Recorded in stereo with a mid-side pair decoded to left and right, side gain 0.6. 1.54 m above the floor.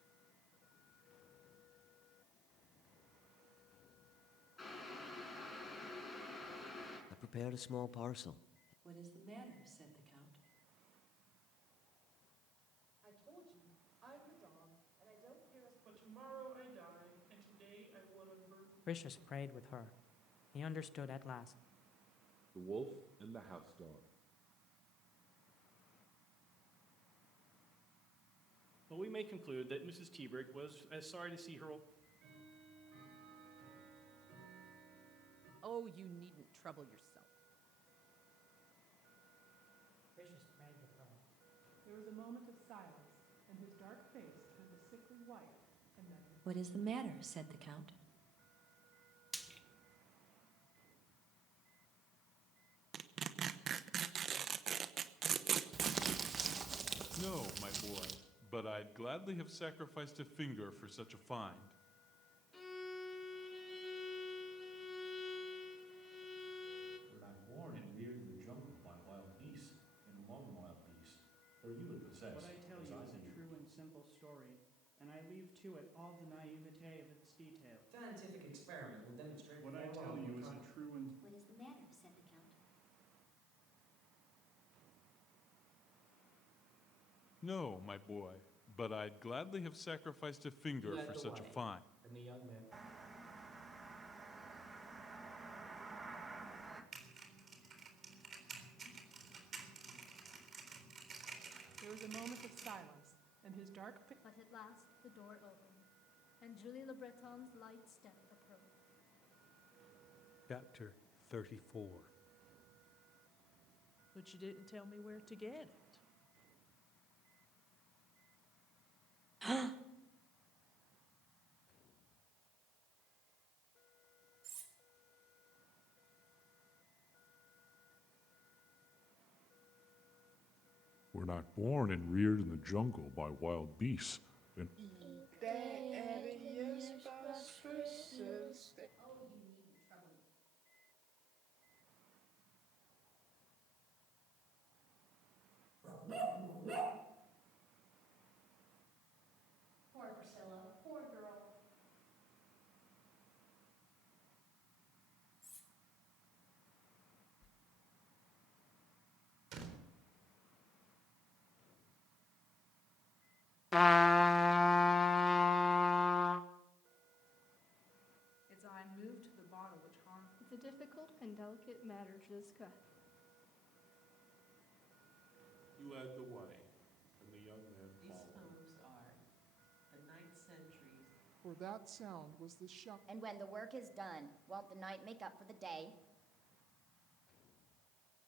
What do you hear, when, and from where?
4.6 s boiling: 15° left, 5.5 m
7.1 s a man speaking: 50° left, 0.7 m
8.8 s a woman speaking: 25° right, 5 m
13.0 s a woman speaking: 25° right, 7 m
15.8 s a woman speaking: 45° right, 8.5 m
18.9 s a man speaking: 45° left, 1.0 m
22.6 s a man speaking: 25° right, 1.6 m
28.9 s a man speaking: 15° right, 1.9 m
31.9 s ticking: 65° right, 6.5 m
35.6 s a woman speaking: 40° right, 0.8 m
40.2 s a man speaking: 20° right, 6.5 m
41.9 s a woman speaking: 60° right, 2 m
46.5 s a woman speaking: 45° right, 1.9 m
49.3 s frying: 5° right, 1.4 m
52.9 s tearing paper: 40° right, 1.0 m
55.7 s crumpling: 25° right, 1.7 m
57.2 s a man speaking: 5° left, 1.4 m
62.5 s a violin: 15° left, 1.9 m
67.1 s a man speaking: 35° right, 7.5 m
72.3 s a man speaking: 15° right, 2 m
77.9 s a man speaking: 70° right, 7.5 m
79.6 s a man speaking: 60° right, 3 m
81.2 s a woman speaking: 10° left, 5.5 m
87.4 s a man speaking: 25° left, 0.8 m
90.8 s a man speaking: 25° right, 5 m
92.7 s a bird: 20° right, 2 m
96.9 s typing on a keyboard: 35° right, 4 m
101.8 s a woman speaking: 40° right, 2 m
104.2 s a woman speaking: 45° left, 2 m
110.5 s a man speaking: 35° left, 0.9 m
114.2 s a woman speaking: 15° left, 1.0 m
119.4 s a gasp: 15° right, 1.4 m
124.4 s cutlery clinking: 60° right, 3.5 m
131.1 s a man speaking: 25° left, 0.6 m
134.8 s singing: 40° right, 0.6 m
139.0 s a woman speaking: 70° right, 10 m
145.8 s a dog barking: 40° right, 8 m
149.9 s a woman speaking: 70° right, 8.5 m
155.4 s cutlery clinking: 15° left, 5.5 m
157.4 s a whoosh: 40° left, 1.3 m
159.5 s a door slam: 55° right, 4 m
163.7 s a trumpet: 20° left, 1.3 m
168.5 s a woman speaking: 50° left, 3 m
170.4 s a woman speaking: 20° left, 1.6 m
175.8 s a man speaking: 30° right, 4 m
178.0 s a woman speaking: 40° right, 8 m
181.4 s a woman speaking: 50° right, 1.2 m
183.1 s a woman speaking: 25° right, 2 m